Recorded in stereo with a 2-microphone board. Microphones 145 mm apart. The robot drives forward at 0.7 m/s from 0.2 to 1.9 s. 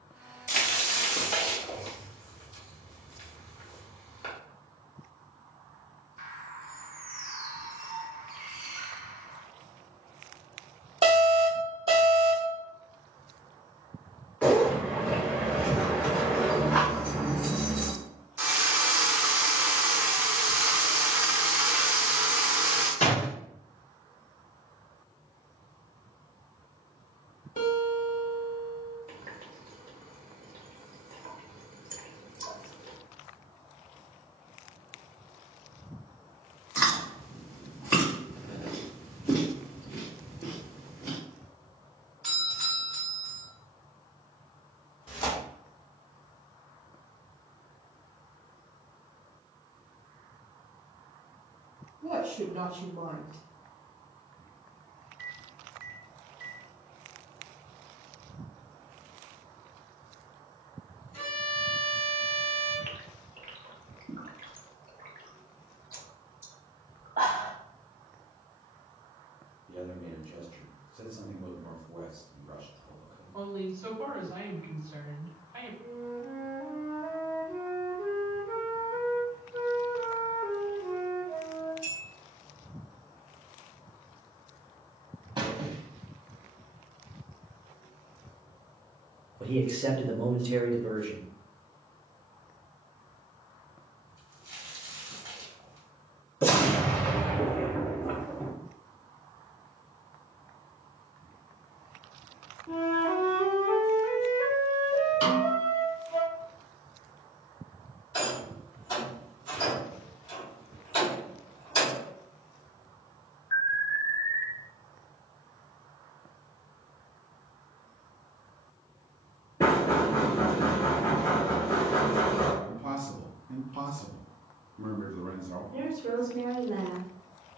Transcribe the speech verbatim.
What should not you mind? The other made a gesture, said something about northwest, and brushed the hook. Only so far as I am concerned, I am... But he accepted the momentary diversion. Impossible, impossible, murmured Lorenzo. Nurse Rosemary laughed.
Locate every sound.
0.5 s a crack: 65° left (ahead or behind), 1.0 m; by 4.3 s 40° left (ahead or behind), 1.3 m
6.2 s a bird: 80° right, 0.8 m
11.0 s an alarm: 40° right (ahead or behind), 1.0 m
14.4 s a zipper: 10° left (ahead or behind), 1.4 m
18.4 s a drill: 15° right (ahead or behind), 0.6 m
23.0 s a door slam: 50° left (ahead or behind), 0.6 m
27.6 s a guitar: 60° left (ahead or behind), 0.7 m
29.1 s a running tap: 70° right (ahead or behind), 0.9 m
36.8 s chewing: 20° left (ahead or behind), 1.6 m
42.2 s a doorbell: centre (ahead or behind), 1.9 m
45.1 s tearing paper: 40° left (ahead or behind), 1.3 m
52.0 s a woman speaking: 60° right (ahead or behind), 1.2 m
55.2 s a microwave: 75° left (ahead or behind), 0.8 m
61.1 s a violin: 15° left (ahead or behind), 1.9 m
62.9 s a gasp: 75° right (ahead or behind), 0.8 m
69.7 s a man speaking: 35° right (ahead or behind), 0.9 m
73.3 s a woman speaking: 25° right (ahead or behind), 1.8 m
75.8 s a flute: 15° right (ahead or behind), 1.6 m
81.8 s a clink: 40° right (ahead or behind), 1.1 m
85.4 s a squeak: 30° right (ahead or behind), 0.6 m
89.4 s a man speaking: 40° right (ahead or behind), 0.9 m
94.2 s a crack: 25° right (ahead or behind), 2.0 m
96.4 s an explosion: 15° left (ahead or behind), 0.9 m
102.7 s a flute: 20° right (ahead or behind), 1.6 m
105.2 s a snare drum: 40° left (ahead or behind), 1.7 m
108.1 s a rattle: 35° left (ahead or behind), 1.6 m
113.5 s an alarm: 25° left (ahead or behind), 1.0 m
119.6 s knocking: 20° left (ahead or behind), 1.6 m
122.6 s a man speaking: 60° right (ahead or behind), 0.8 m
125.7 s a woman speaking: 65° right (ahead or behind), 0.9 m